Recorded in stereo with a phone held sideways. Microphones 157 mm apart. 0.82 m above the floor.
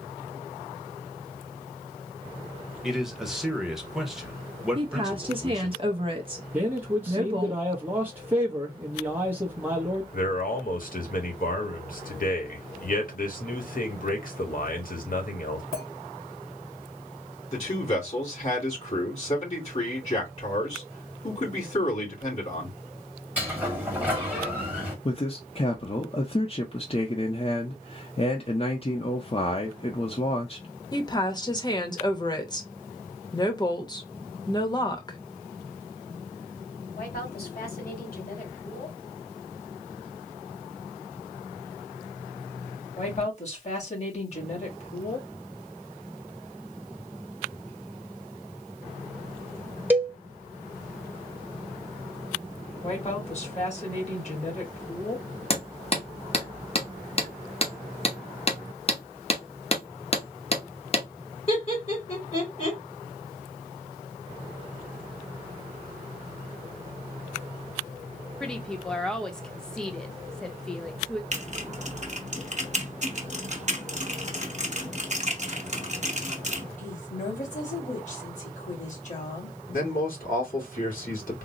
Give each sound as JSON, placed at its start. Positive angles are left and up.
{"t": 2.8, "sound": "a man speaking", "side_deg": 0, "distance_m": 1.0}
{"t": 4.8, "sound": "a woman speaking", "side_deg": -35, "distance_m": 0.6}
{"t": 6.5, "sound": "a man speaking", "side_deg": -10, "distance_m": 0.8}
{"t": 10.1, "sound": "a man speaking", "side_deg": 60, "distance_m": 1.1}
{"t": 15.7, "sound": "a clink", "side_deg": 85, "distance_m": 1.7}
{"t": 17.5, "sound": "a man speaking", "side_deg": 45, "distance_m": 2.0}
{"t": 23.4, "sound": "a sliding door", "side_deg": -10, "distance_m": 1.1}
{"t": 25.1, "sound": "a man speaking", "side_deg": 40, "distance_m": 0.6}
{"t": 30.9, "sound": "a woman speaking", "side_deg": 25, "distance_m": 0.9}
{"t": 37.0, "sound": "a woman speaking", "side_deg": 75, "distance_m": 2.5}
{"t": 43.0, "sound": "a woman speaking", "side_deg": 45, "distance_m": 2.0}
{"t": 49.9, "sound": "a cowbell", "side_deg": -10, "distance_m": 1.2}
{"t": 52.8, "sound": "a woman speaking", "side_deg": 45, "distance_m": 1.5}
{"t": 55.5, "sound": "hammering", "side_deg": 40, "distance_m": 1.0}
{"t": 61.5, "sound": "laughter", "side_deg": 45, "distance_m": 2.5}
{"t": 68.4, "sound": "a woman speaking", "side_deg": 5, "distance_m": 0.7}
{"t": 71.3, "sound": "typing on a keyboard", "side_deg": -50, "distance_m": 0.8}
{"t": 76.8, "sound": "a woman speaking", "side_deg": 50, "distance_m": 2.0}
{"t": 79.7, "sound": "a man speaking", "side_deg": 60, "distance_m": 2.0}